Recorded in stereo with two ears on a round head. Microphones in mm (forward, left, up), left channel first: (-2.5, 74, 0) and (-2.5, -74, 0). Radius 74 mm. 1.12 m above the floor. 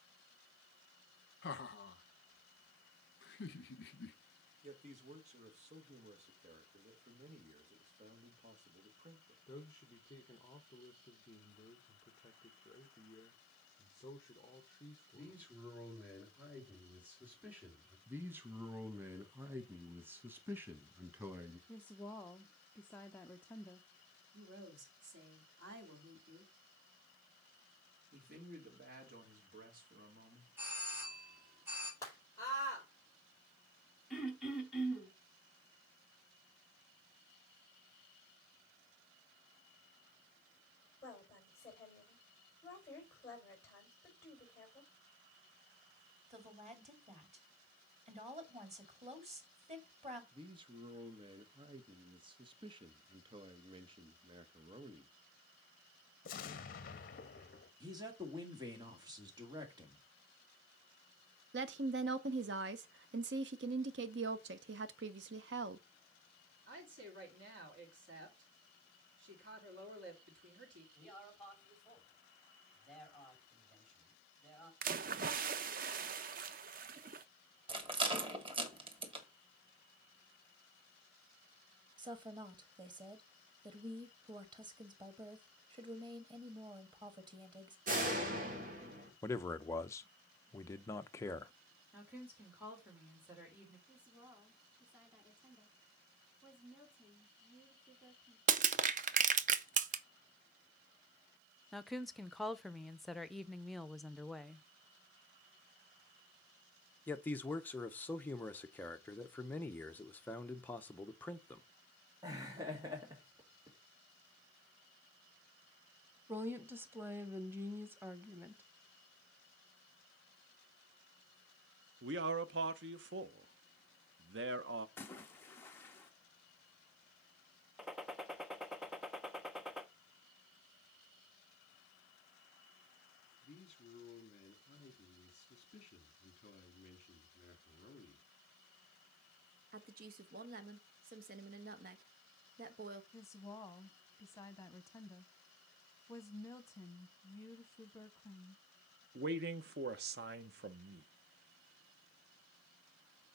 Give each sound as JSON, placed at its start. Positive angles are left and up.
{"t": 1.4, "sound": "laughter", "side_deg": 70, "distance_m": 0.8}
{"t": 4.6, "sound": "a man speaking", "side_deg": -40, "distance_m": 1.7}
{"t": 9.5, "sound": "a man speaking", "side_deg": 20, "distance_m": 1.3}
{"t": 15.1, "sound": "a man speaking", "side_deg": -10, "distance_m": 4.0}
{"t": 18.1, "sound": "a man speaking", "side_deg": -15, "distance_m": 1.1}
{"t": 21.7, "sound": "a woman speaking", "side_deg": 10, "distance_m": 0.6}
{"t": 24.3, "sound": "a woman speaking", "side_deg": -80, "distance_m": 3.0}
{"t": 28.1, "sound": "a man speaking", "side_deg": -55, "distance_m": 3.0}
{"t": 30.6, "sound": "a doorbell", "side_deg": -15, "distance_m": 3.0}
{"t": 32.0, "sound": "a scream", "side_deg": 15, "distance_m": 4.5}
{"t": 34.1, "sound": "throat clearing", "side_deg": 0, "distance_m": 3.0}
{"t": 41.0, "sound": "a woman speaking", "side_deg": 15, "distance_m": 4.5}
{"t": 46.3, "sound": "a woman speaking", "side_deg": -40, "distance_m": 2.0}
{"t": 50.3, "sound": "a man speaking", "side_deg": -30, "distance_m": 0.8}
{"t": 56.2, "sound": "an explosion", "side_deg": 55, "distance_m": 0.8}
{"t": 57.8, "sound": "a man speaking", "side_deg": -25, "distance_m": 2.0}
{"t": 61.5, "sound": "a woman speaking", "side_deg": -75, "distance_m": 0.5}
{"t": 66.7, "sound": "a woman speaking", "side_deg": -80, "distance_m": 3.5}
{"t": 71.0, "sound": "a man speaking", "side_deg": 0, "distance_m": 5.0}
{"t": 74.8, "sound": "a splash", "side_deg": -55, "distance_m": 0.6}
{"t": 77.7, "sound": "a rattle", "side_deg": -30, "distance_m": 1.4}
{"t": 82.0, "sound": "a woman speaking", "side_deg": -25, "distance_m": 1.3}
{"t": 87.9, "sound": "a door slam", "side_deg": -50, "distance_m": 2.0}
{"t": 89.2, "sound": "a man speaking", "side_deg": 15, "distance_m": 0.6}
{"t": 91.9, "sound": "a woman speaking", "side_deg": -10, "distance_m": 4.0}
{"t": 93.9, "sound": "a woman speaking", "side_deg": -5, "distance_m": 3.0}
{"t": 98.5, "sound": "crushing", "side_deg": -50, "distance_m": 0.6}
{"t": 101.7, "sound": "a woman speaking", "side_deg": 0, "distance_m": 0.5}
{"t": 107.1, "sound": "a man speaking", "side_deg": 10, "distance_m": 0.8}
{"t": 112.2, "sound": "laughter", "side_deg": -20, "distance_m": 1.7}
{"t": 116.3, "sound": "a woman speaking", "side_deg": -15, "distance_m": 0.9}
{"t": 122.0, "sound": "a man speaking", "side_deg": -75, "distance_m": 0.6}
{"t": 125.0, "sound": "a splash", "side_deg": 15, "distance_m": 0.9}
{"t": 127.8, "sound": "a gunshot", "side_deg": 0, "distance_m": 0.6}
{"t": 133.4, "sound": "a man speaking", "side_deg": 45, "distance_m": 2.0}
{"t": 139.7, "sound": "a woman speaking", "side_deg": -55, "distance_m": 1.0}
{"t": 143.1, "sound": "a woman speaking", "side_deg": 15, "distance_m": 0.7}
{"t": 149.2, "sound": "a man speaking", "side_deg": -65, "distance_m": 0.7}